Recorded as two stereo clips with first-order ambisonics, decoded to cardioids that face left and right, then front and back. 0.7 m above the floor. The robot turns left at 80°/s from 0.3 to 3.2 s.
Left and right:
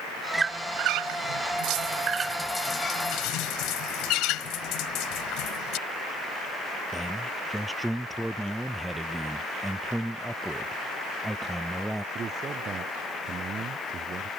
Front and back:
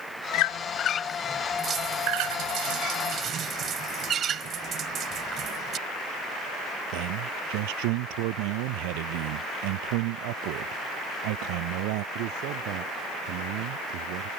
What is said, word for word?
Then, gesturing toward my own head again and pointing upward, I climbed the raft. He said that the man is what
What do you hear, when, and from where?
0.3 s a squeak: 10° right; by 5.9 s 120° left
6.9 s a man speaking: 175° right
12.2 s a man speaking: 155° right